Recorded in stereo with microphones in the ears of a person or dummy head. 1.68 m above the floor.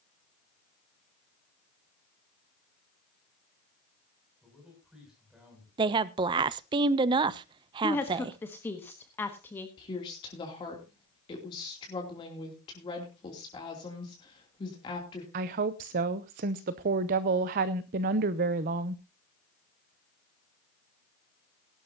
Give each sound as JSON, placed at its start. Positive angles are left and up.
{"t": 4.4, "sound": "a man speaking", "side_deg": -5, "distance_m": 7.0}
{"t": 5.8, "sound": "a woman speaking", "side_deg": -30, "distance_m": 0.6}
{"t": 7.8, "sound": "a woman speaking", "side_deg": 15, "distance_m": 1.1}
{"t": 9.8, "sound": "a woman speaking", "side_deg": 30, "distance_m": 3.0}
{"t": 15.3, "sound": "a woman speaking", "side_deg": -35, "distance_m": 0.7}